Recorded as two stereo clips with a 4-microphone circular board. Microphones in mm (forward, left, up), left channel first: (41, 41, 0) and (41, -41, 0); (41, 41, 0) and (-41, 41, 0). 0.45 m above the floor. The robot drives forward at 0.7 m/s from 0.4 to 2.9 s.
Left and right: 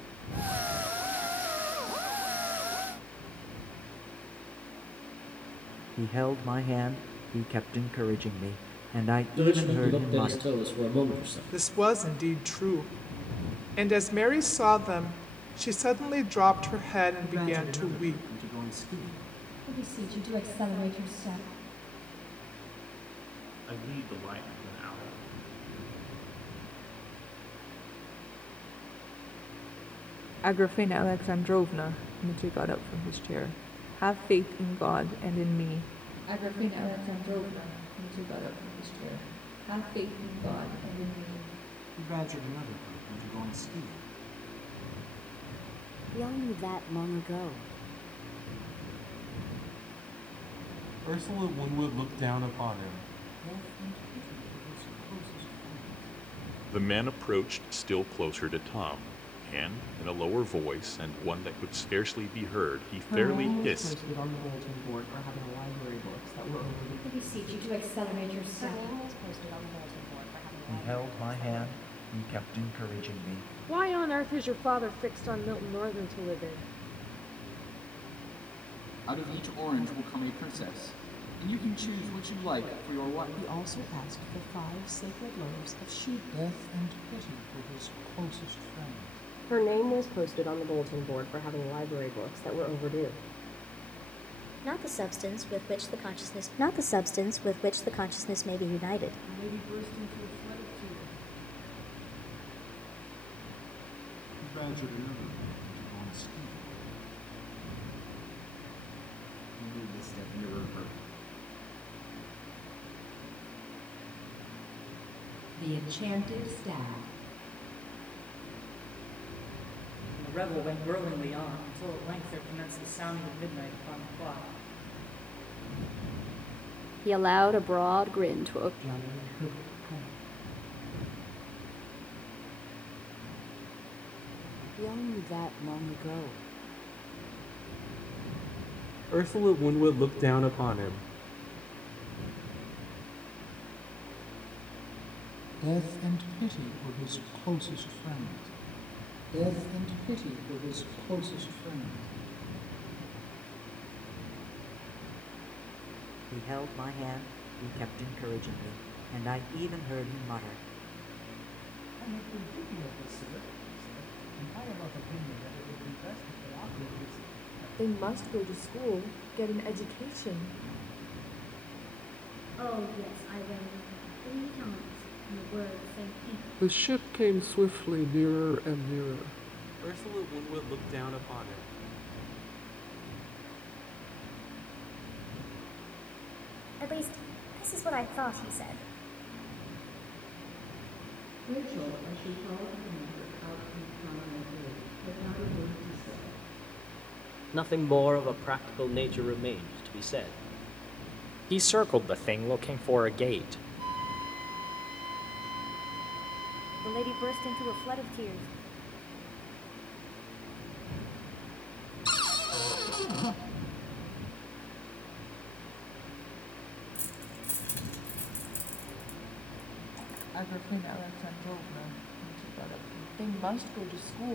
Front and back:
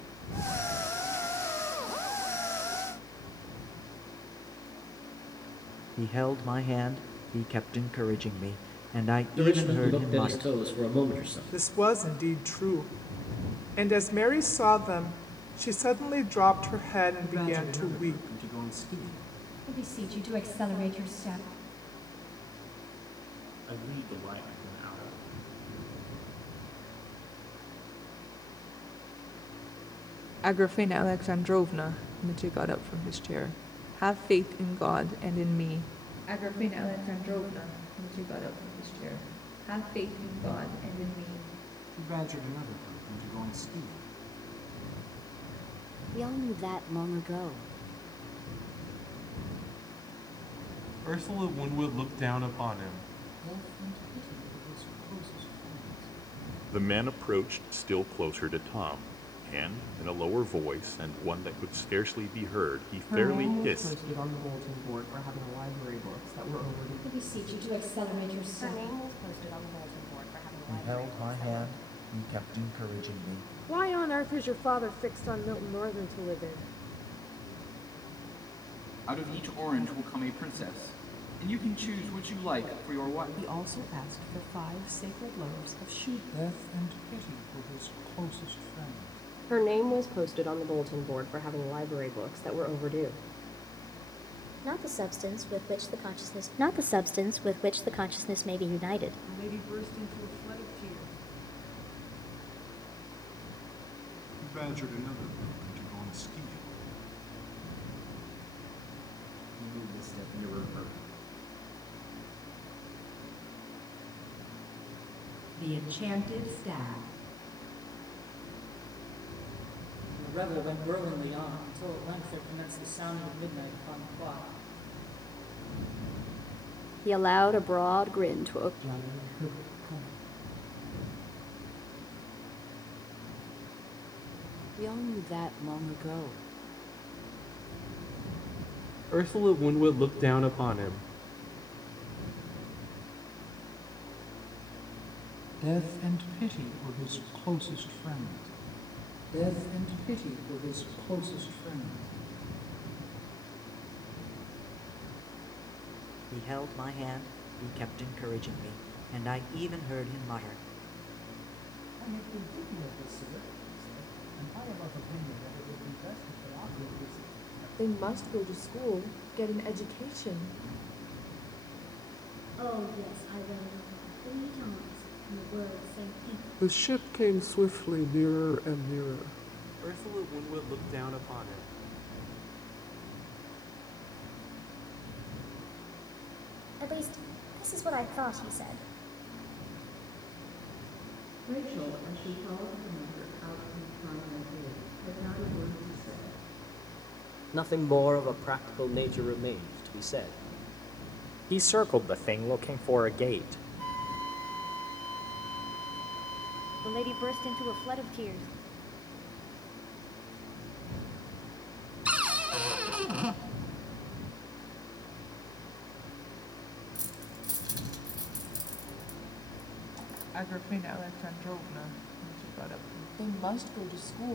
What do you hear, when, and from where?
6.0 s a man speaking: 70° right, 0.8 m
9.4 s a man speaking: 105° right, 6.5 m
11.5 s a woman speaking: 10° right, 1.4 m
17.2 s a man speaking: 50° right, 5 m
19.7 s a woman speaking: 95° right, 3 m
23.7 s a man speaking: 165° right, 6 m
30.4 s a woman speaking: 90° left, 0.7 m
36.3 s a woman speaking: 75° right, 6.5 m
42.0 s a man speaking: 140° right, 3 m
46.1 s a woman speaking: 105° left, 0.8 m
51.0 s a man speaking: 100° right, 2.5 m
53.4 s a woman speaking: 155° right, 4 m
56.7 s a man speaking: straight behind, 0.8 m
63.1 s a woman speaking: 125° left, 4 m
67.0 s a woman speaking: 160° right, 9.5 m
68.6 s a woman speaking: 65° right, 3 m
70.7 s a man speaking: 160° left, 2.5 m
73.7 s a woman speaking: 25° right, 0.8 m
79.1 s a man speaking: 70° left, 4 m
83.4 s a woman speaking: 115° left, 3 m
86.3 s a woman speaking: 60° right, 2.5 m
89.5 s a woman speaking: 90° left, 1.2 m
94.6 s a woman speaking: 175° right, 1.8 m
96.6 s a woman speaking: 120° left, 0.9 m
99.3 s a woman speaking: 100° right, 4.5 m
104.4 s a man speaking: 90° left, 4 m
109.6 s a man speaking: 140° left, 4.5 m
115.6 s a woman speaking: 110° right, 6 m
120.2 s a man speaking: 160° left, 7 m
127.0 s a woman speaking: 40° right, 0.8 m
128.8 s a man speaking: 145° right, 3.5 m
134.8 s a woman speaking: 80° left, 0.9 m
139.1 s a man speaking: 65° left, 1.1 m
145.6 s a woman speaking: 70° left, 4 m
149.3 s a woman speaking: 60° right, 8 m
156.3 s a man speaking: 90° right, 1.2 m
162.0 s a man speaking: 165° left, 3.5 m
167.8 s a woman speaking: 40° left, 1.4 m
172.6 s a woman speaking: 165° right, 6.5 m
176.6 s a woman speaking: 35° right, 1.0 m
179.8 s a man speaking: 175° right, 1.6 m
186.8 s a woman speaking: 150° left, 2.5 m
191.5 s a woman speaking: 120° right, 6.5 m
197.5 s a man speaking: 20° left, 1.4 m
201.5 s a man speaking: 5° left, 0.8 m
203.8 s a flute: 70° right, 6 m
206.8 s a woman speaking: 120° left, 1.2 m
212.1 s a cupboard door: 105° left, 1.6 m
216.9 s keys jangling: 150° left, 1.8 m
220.3 s a woman speaking: 75° left, 2.5 m
223.2 s a woman speaking: 20° right, 2.5 m